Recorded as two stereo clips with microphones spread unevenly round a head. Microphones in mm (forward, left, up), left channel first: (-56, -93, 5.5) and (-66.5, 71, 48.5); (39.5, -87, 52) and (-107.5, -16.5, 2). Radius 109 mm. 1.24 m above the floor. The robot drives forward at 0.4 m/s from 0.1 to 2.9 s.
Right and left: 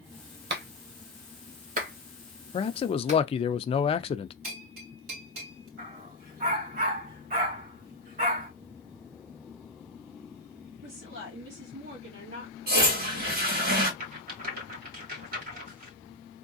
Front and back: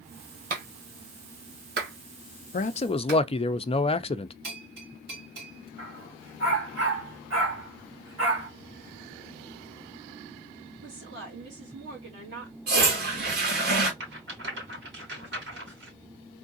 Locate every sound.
0.5 s a clap: 115° left, 1.1 m; by 3.2 s 145° left, 1.8 m
2.5 s a man speaking: 70° right, 0.5 m; by 4.3 s 90° right, 0.5 m
4.4 s a bell: 105° left, 2.5 m
5.8 s a dog barking: 115° left, 2 m
10.8 s a woman speaking: 110° left, 1.9 m
12.7 s a toilet flushing: 125° left, 2.5 m
14.0 s a rattle: 110° left, 2.5 m